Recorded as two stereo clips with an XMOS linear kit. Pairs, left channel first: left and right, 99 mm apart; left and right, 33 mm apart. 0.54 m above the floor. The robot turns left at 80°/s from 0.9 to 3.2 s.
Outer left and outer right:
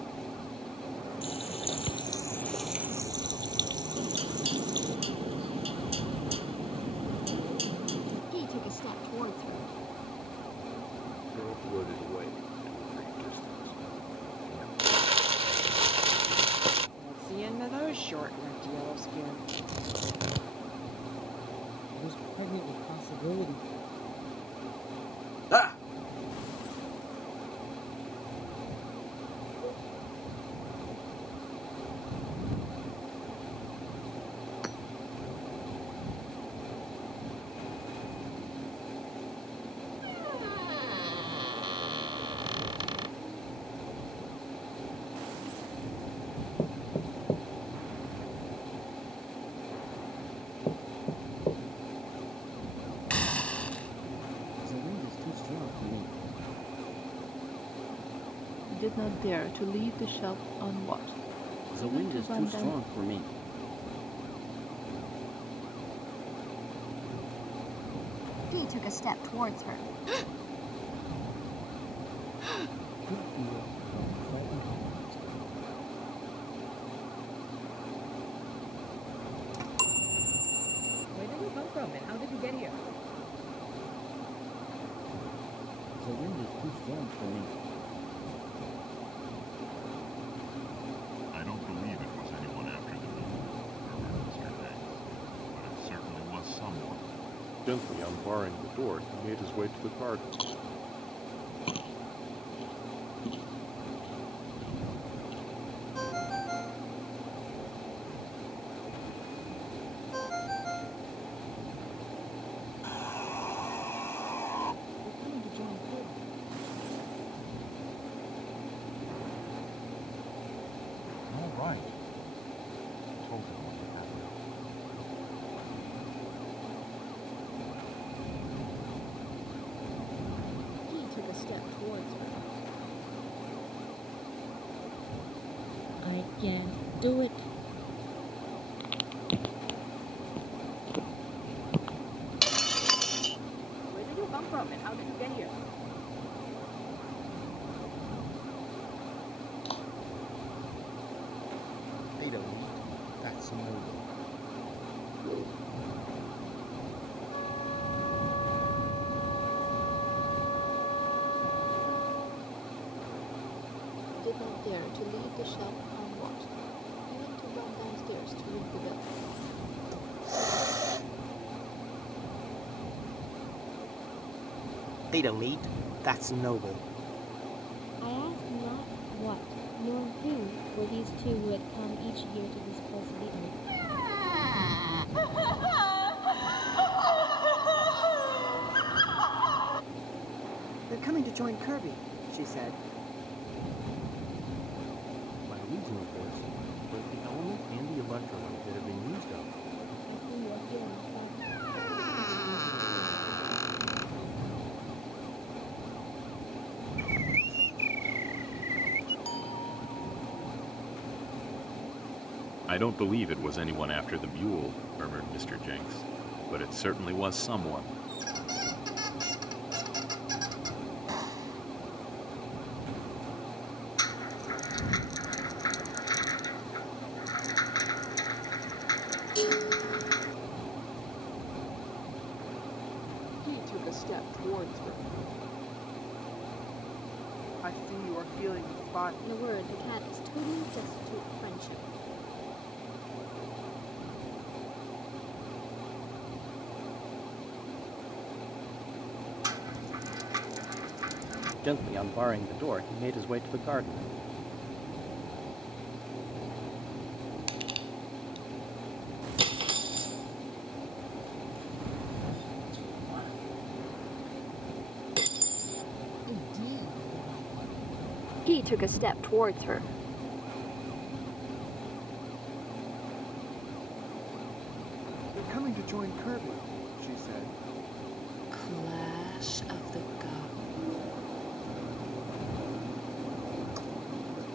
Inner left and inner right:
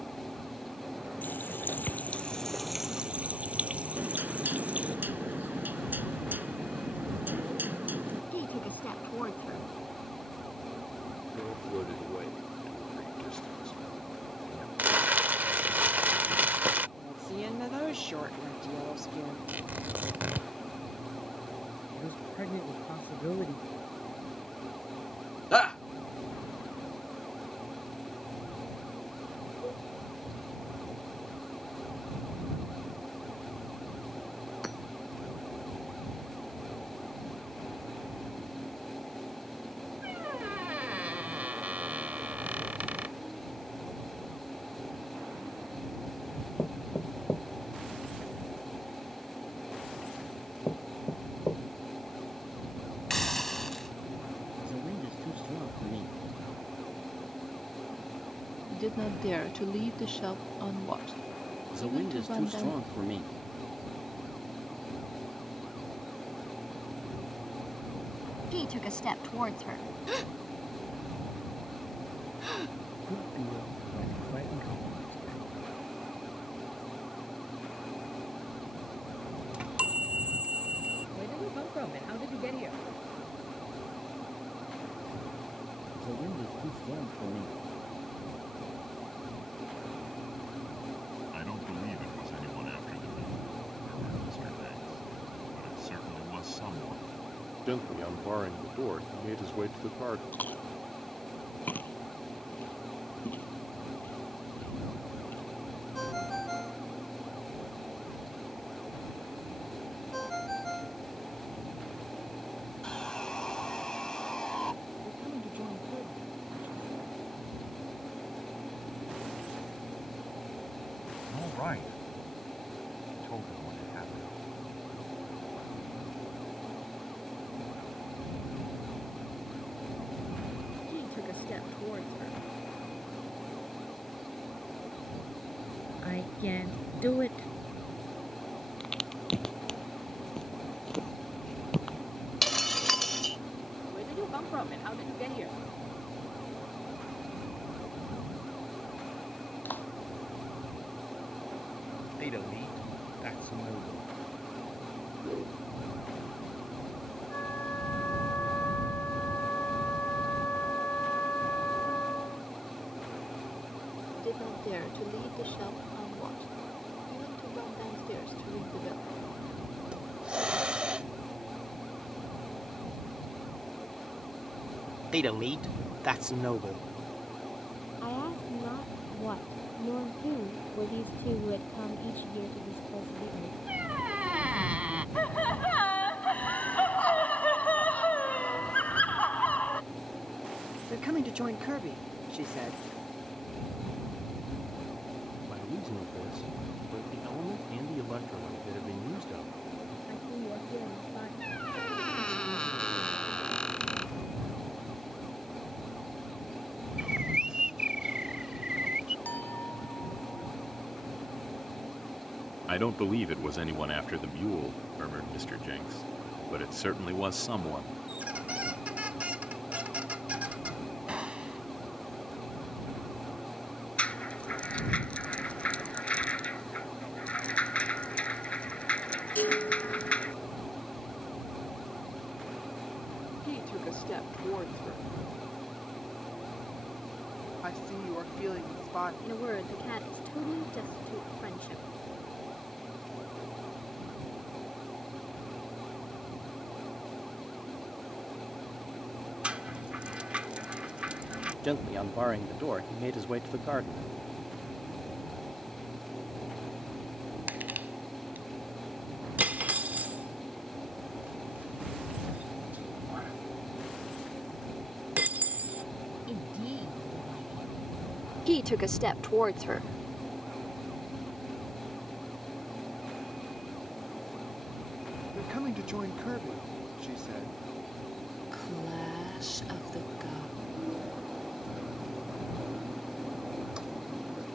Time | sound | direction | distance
1.2 | a running tap | 115° left | ?
4.0 | knocking | 75° right (ahead or behind) | ?
8.3 | a woman speaking | 65° left (ahead or behind) | ?
11.3 | a man speaking | 20° left (ahead or behind) | ?
14.8 | crumpling | 70° right (ahead or behind) | ?
17.0 | a woman speaking | 10° right (ahead or behind) | ?
19.5 | tearing paper | 70° right (ahead or behind) | ?
21.9 | a man speaking | 85° left | ?
25.5 | a shout | 30° left (ahead or behind) | ?
29.6 | a cowbell | 80° left | ?
34.6 | hammering | centre (ahead or behind) | ?
40.0 | a squeak | 55° right (ahead or behind) | ?
46.6 | knocking | 60° left (ahead or behind) | ?
53.1 | a hiss | 10° left (ahead or behind) | ?
54.6 | a man speaking | 40° right (ahead or behind) | ?
58.7 | a woman speaking | 20° left (ahead or behind) | ?
61.7 | a man speaking | 20° right (ahead or behind) | ?
68.5 | a woman speaking | 30° left (ahead or behind) | ?
70.1 | a gasp | 5° right (ahead or behind) | ?
73.1 | a man speaking | 75° left (ahead or behind) | ?
79.5 | a chime | 35° right (ahead or behind) | ?
81.2 | a man speaking | 10° right (ahead or behind) | ?
86.0 | a man speaking | centre (ahead or behind) | ?
91.3 | a man speaking | 10° right (ahead or behind) | ?
97.7 | a man speaking | 10° right (ahead or behind) | ?
100.3 | chewing | 70° left (ahead or behind) | ?
106.0 | a ringtone | 5° left (ahead or behind) | ?
112.8 | sawing | 25° left (ahead or behind) | ?
115.0 | a man speaking | 50° right (ahead or behind) | ?
121.3 | a man speaking | 75° left (ahead or behind) | ?
130.9 | a woman speaking | 50° left (ahead or behind) | ?
136.0 | a woman speaking | 60° left (ahead or behind) | ?
138.8 | a crack | 15° left (ahead or behind) | ?
142.4 | breaking glass | 5° left (ahead or behind) | ?
143.9 | a man speaking | 20° left (ahead or behind) | ?
149.7 | a clap | 80° left | ?
152.2 | a man speaking | 40° left (ahead or behind) | ?
155.2 | a whoosh | 40° right (ahead or behind) | ?
157.3 | a flute | 75° left (ahead or behind) | ?
164.2 | a woman speaking | 55° left (ahead or behind) | ?
169.9 | a hiss | 35° right (ahead or behind) | ?
175.1 | a man speaking | 30° right (ahead or behind) | ?
178.0 | a woman speaking | 70° left (ahead or behind) | ?
183.7 | a squeak | 40° right (ahead or behind) | ?
185.2 | laughter | 50° left (ahead or behind) | ?
190.9 | a man speaking | 30° right (ahead or behind) | ?
195.5 | a man speaking | 20° right (ahead or behind) | ?
200.1 | a woman speaking | 85° left | ?
201.4 | a squeak | 30° left (ahead or behind) | ?
207.0 | a bird | 30° right (ahead or behind) | ?
209.2 | a clink | 90° left | ?
212.7 | a man speaking | 5° left (ahead or behind) | ?
218.1 | a squeak | 45° right (ahead or behind) | ?
221.1 | a gunshot | 40° right (ahead or behind) | ?
224.0 | a rattle | 40° left (ahead or behind) | ?
229.3 | a chime | 55° left (ahead or behind) | ?
233.4 | a woman speaking | 45° left (ahead or behind) | ?
237.6 | a woman speaking | 20° left (ahead or behind) | ?
239.2 | a woman speaking | 50° left (ahead or behind) | ?
249.4 | a rattle | 40° right (ahead or behind) | ?
251.6 | a man speaking | 15° right (ahead or behind) | ?
257.5 | crushing | 70° right (ahead or behind) | ?
259.4 | cutlery clinking | 60° right (ahead or behind) | ?
266.3 | a woman speaking | 40° right (ahead or behind) | ?
268.5 | a woman speaking | 20° left (ahead or behind) | ?
275.4 | a man speaking | 25° right (ahead or behind) | ?
278.5 | a woman speaking | 5° left (ahead or behind) | ?
280.6 | dishes clattering | 30° right (ahead or behind) | ?